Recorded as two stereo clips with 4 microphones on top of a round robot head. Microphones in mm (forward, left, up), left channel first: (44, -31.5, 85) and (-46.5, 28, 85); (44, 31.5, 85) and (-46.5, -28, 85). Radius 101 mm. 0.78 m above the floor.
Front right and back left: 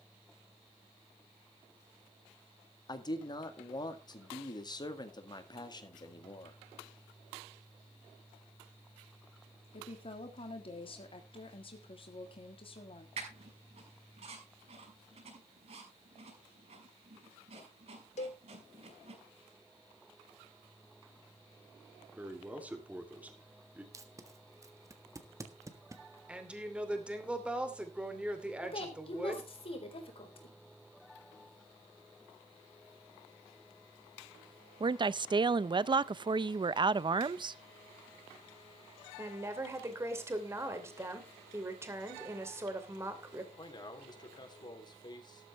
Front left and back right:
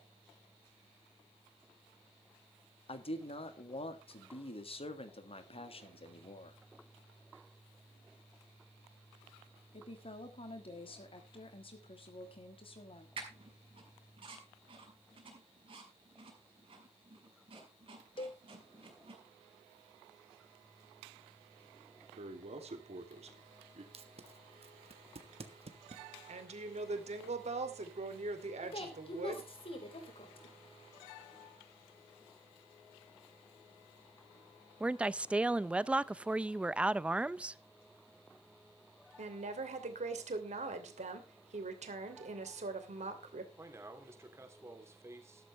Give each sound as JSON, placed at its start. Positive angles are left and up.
{"t": 2.9, "sound": "a man speaking", "azimuth_deg": 15, "distance_m": 2.0}
{"t": 9.7, "sound": "a woman speaking", "azimuth_deg": 0, "distance_m": 1.7}
{"t": 13.2, "sound": "a squeak", "azimuth_deg": 175, "distance_m": 6.0}
{"t": 18.2, "sound": "a cowbell", "azimuth_deg": -10, "distance_m": 0.8}
{"t": 22.2, "sound": "a man speaking", "azimuth_deg": -135, "distance_m": 2.5}
{"t": 23.9, "sound": "tape being pulled", "azimuth_deg": -155, "distance_m": 1.7}
{"t": 26.3, "sound": "a woman speaking", "azimuth_deg": -135, "distance_m": 2.5}
{"t": 28.6, "sound": "a woman speaking", "azimuth_deg": 0, "distance_m": 4.0}
{"t": 34.8, "sound": "a woman speaking", "azimuth_deg": 140, "distance_m": 0.5}
{"t": 39.2, "sound": "a woman speaking", "azimuth_deg": -145, "distance_m": 3.0}
{"t": 43.6, "sound": "a man speaking", "azimuth_deg": -80, "distance_m": 3.0}